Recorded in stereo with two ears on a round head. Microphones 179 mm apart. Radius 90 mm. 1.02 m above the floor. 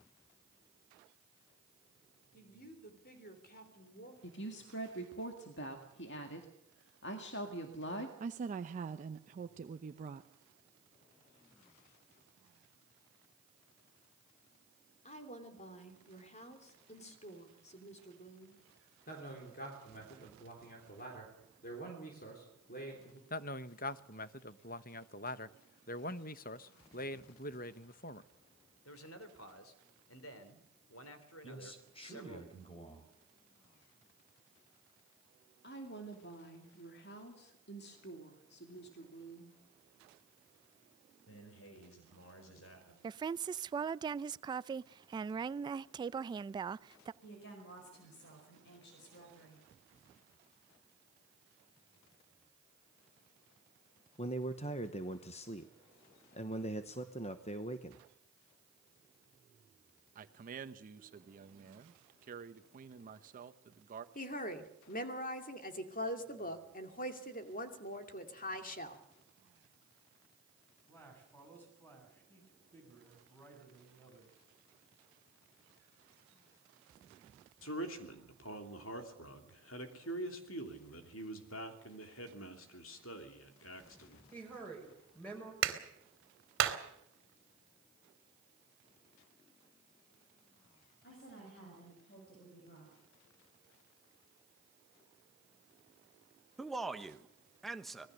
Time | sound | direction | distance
2.3 | a woman speaking | 50° left (ahead or behind) | 4 m
4.2 | a woman speaking | 60° left (ahead or behind) | 1.9 m
8.2 | a woman speaking | 40° right (ahead or behind) | 0.8 m
15.1 | a woman speaking | 35° left (ahead or behind) | 3.5 m
19.1 | a man speaking | 45° left (ahead or behind) | 3.5 m
23.3 | a man speaking | 45° left (ahead or behind) | 0.8 m
28.9 | a man speaking | 80° left | 3 m
31.4 | a man speaking | 30° left (ahead or behind) | 4 m
35.6 | a woman speaking | 55° left (ahead or behind) | 3 m
41.3 | a man speaking | 80° left | 5 m
43.0 | a woman speaking | 20° right (ahead or behind) | 0.5 m
47.2 | a woman speaking | 60° left (ahead or behind) | 5 m
54.2 | a man speaking | 35° left (ahead or behind) | 1.0 m
60.1 | a man speaking | 45° right (ahead or behind) | 1.4 m
64.2 | a woman speaking | 45° left (ahead or behind) | 2.5 m
70.9 | a man speaking | 10° left (ahead or behind) | 7 m
77.6 | a man speaking | 75° left (ahead or behind) | 3 m
84.3 | a woman speaking | 5° left (ahead or behind) | 5.5 m
85.6 | a clap | 65° right (ahead or behind) | 3 m
91.0 | a woman speaking | 50° left (ahead or behind) | 7 m
96.6 | a man speaking | centre (ahead or behind) | 1.1 m